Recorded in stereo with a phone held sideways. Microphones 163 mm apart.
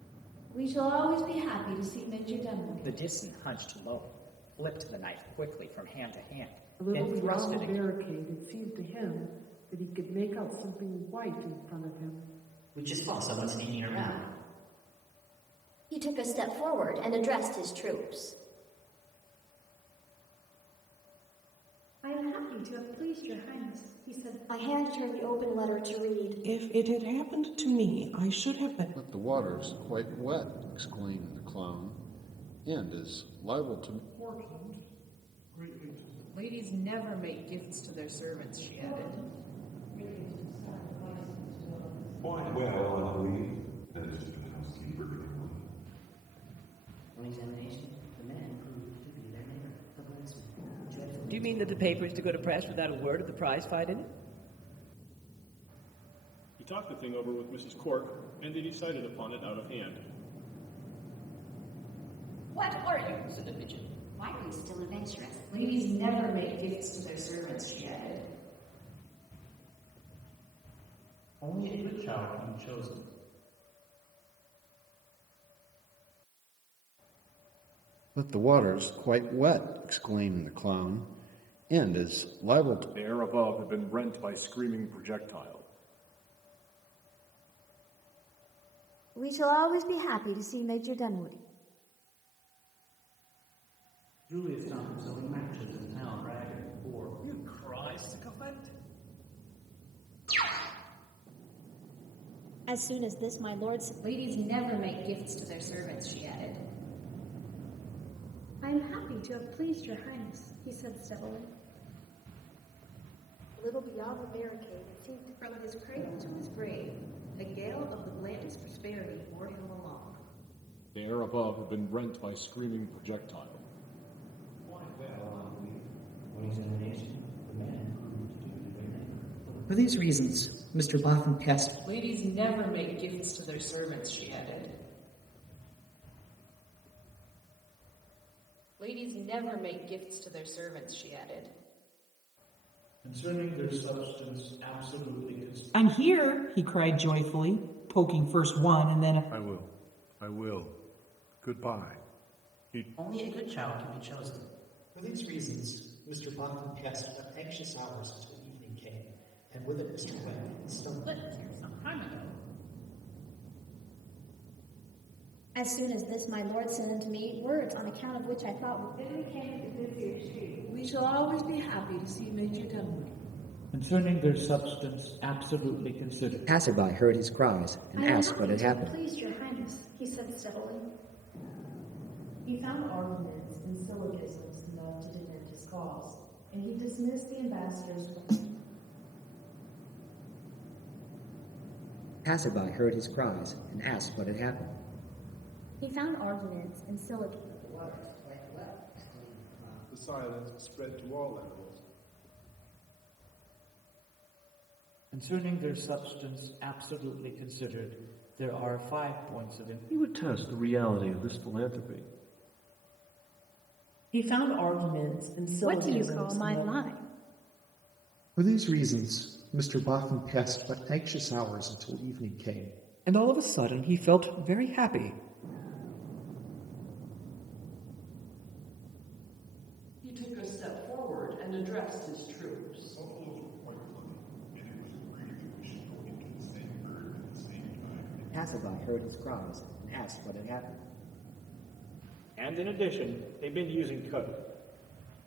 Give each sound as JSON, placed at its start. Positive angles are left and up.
{"t": 0.5, "sound": "a woman speaking", "side_deg": -5, "distance_m": 5.5}
{"t": 2.8, "sound": "a man speaking", "side_deg": 65, "distance_m": 1.1}
{"t": 6.8, "sound": "a woman speaking", "side_deg": -10, "distance_m": 2.5}
{"t": 12.8, "sound": "a man speaking", "side_deg": -50, "distance_m": 4.5}
{"t": 15.9, "sound": "a woman speaking", "side_deg": -30, "distance_m": 2.5}
{"t": 22.0, "sound": "a woman speaking", "side_deg": -85, "distance_m": 3.0}
{"t": 24.5, "sound": "a woman speaking", "side_deg": 40, "distance_m": 2.5}
{"t": 26.4, "sound": "a woman speaking", "side_deg": -40, "distance_m": 1.1}
{"t": 28.9, "sound": "a man speaking", "side_deg": -30, "distance_m": 0.8}
{"t": 34.1, "sound": "a man speaking", "side_deg": -70, "distance_m": 7.0}
{"t": 36.3, "sound": "a woman speaking", "side_deg": -65, "distance_m": 1.7}
{"t": 38.8, "sound": "a man speaking", "side_deg": 60, "distance_m": 8.0}
{"t": 42.2, "sound": "a man speaking", "side_deg": 45, "distance_m": 4.0}
{"t": 47.1, "sound": "a man speaking", "side_deg": 25, "distance_m": 8.5}
{"t": 51.3, "sound": "a man speaking", "side_deg": -60, "distance_m": 0.6}
{"t": 56.6, "sound": "a man speaking", "side_deg": 40, "distance_m": 1.0}
{"t": 62.5, "sound": "a man speaking", "side_deg": 35, "distance_m": 3.0}
{"t": 64.2, "sound": "a woman speaking", "side_deg": -75, "distance_m": 6.5}
{"t": 65.5, "sound": "a woman speaking", "side_deg": -20, "distance_m": 8.0}
{"t": 71.4, "sound": "a man speaking", "side_deg": 25, "distance_m": 3.5}
{"t": 78.2, "sound": "a man speaking", "side_deg": -55, "distance_m": 0.6}
{"t": 83.0, "sound": "a man speaking", "side_deg": -15, "distance_m": 0.9}
{"t": 89.2, "sound": "a woman speaking", "side_deg": 20, "distance_m": 0.6}
{"t": 94.3, "sound": "a man speaking", "side_deg": -20, "distance_m": 3.0}
{"t": 97.2, "sound": "a man speaking", "side_deg": 25, "distance_m": 2.0}
{"t": 100.3, "sound": "a bird", "side_deg": 70, "distance_m": 1.7}
{"t": 102.7, "sound": "a woman speaking", "side_deg": -40, "distance_m": 0.6}
{"t": 104.0, "sound": "a woman speaking", "side_deg": -75, "distance_m": 1.5}
{"t": 108.6, "sound": "a woman speaking", "side_deg": -90, "distance_m": 2.0}
{"t": 113.6, "sound": "a woman speaking", "side_deg": 30, "distance_m": 2.0}
{"t": 115.4, "sound": "a woman speaking", "side_deg": 75, "distance_m": 2.0}
{"t": 121.0, "sound": "a man speaking", "side_deg": 35, "distance_m": 0.5}
{"t": 124.7, "sound": "a man speaking", "side_deg": 10, "distance_m": 5.5}
{"t": 126.3, "sound": "a man speaking", "side_deg": 45, "distance_m": 4.5}
{"t": 129.7, "sound": "a man speaking", "side_deg": 85, "distance_m": 1.1}
{"t": 131.8, "sound": "a woman speaking", "side_deg": 35, "distance_m": 3.5}
{"t": 138.8, "sound": "a woman speaking", "side_deg": -30, "distance_m": 2.5}
{"t": 143.0, "sound": "a man speaking", "side_deg": 45, "distance_m": 7.5}
{"t": 145.7, "sound": "a woman speaking", "side_deg": 40, "distance_m": 0.7}
{"t": 149.3, "sound": "a man speaking", "side_deg": 15, "distance_m": 0.6}
{"t": 153.0, "sound": "a man speaking", "side_deg": 0, "distance_m": 3.5}
{"t": 154.9, "sound": "a man speaking", "side_deg": 50, "distance_m": 5.0}
{"t": 161.1, "sound": "a woman speaking", "side_deg": -55, "distance_m": 1.5}
{"t": 165.6, "sound": "a woman speaking", "side_deg": -65, "distance_m": 2.0}
{"t": 169.0, "sound": "a woman speaking", "side_deg": 10, "distance_m": 4.0}
{"t": 170.7, "sound": "a woman speaking", "side_deg": 80, "distance_m": 1.7}
{"t": 173.7, "sound": "a man speaking", "side_deg": 45, "distance_m": 0.9}
{"t": 176.5, "sound": "a man speaking", "side_deg": -75, "distance_m": 0.6}
{"t": 178.0, "sound": "a woman speaking", "side_deg": -60, "distance_m": 3.5}
{"t": 182.5, "sound": "a woman speaking", "side_deg": -55, "distance_m": 5.5}
{"t": 188.3, "sound": "a snare drum", "side_deg": 20, "distance_m": 0.8}
{"t": 192.2, "sound": "a man speaking", "side_deg": 85, "distance_m": 0.6}
{"t": 195.8, "sound": "a woman speaking", "side_deg": -80, "distance_m": 1.9}
{"t": 197.5, "sound": "a man speaking", "side_deg": -70, "distance_m": 6.0}
{"t": 199.9, "sound": "a man speaking", "side_deg": 45, "distance_m": 2.0}
{"t": 205.1, "sound": "a man speaking", "side_deg": -60, "distance_m": 2.0}
{"t": 209.9, "sound": "a man speaking", "side_deg": 10, "distance_m": 1.0}
{"t": 214.1, "sound": "a woman speaking", "side_deg": 55, "distance_m": 1.5}
{"t": 215.6, "sound": "a woman speaking", "side_deg": 10, "distance_m": 1.1}
{"t": 218.4, "sound": "a man speaking", "side_deg": -25, "distance_m": 0.6}
{"t": 223.1, "sound": "a man speaking", "side_deg": -55, "distance_m": 0.6}
{"t": 230.0, "sound": "a woman speaking", "side_deg": 5, "distance_m": 8.5}
{"t": 232.8, "sound": "a man speaking", "side_deg": 55, "distance_m": 6.5}
{"t": 238.3, "sound": "a man speaking", "side_deg": 55, "distance_m": 0.9}
{"t": 242.4, "sound": "a man speaking", "side_deg": -40, "distance_m": 1.7}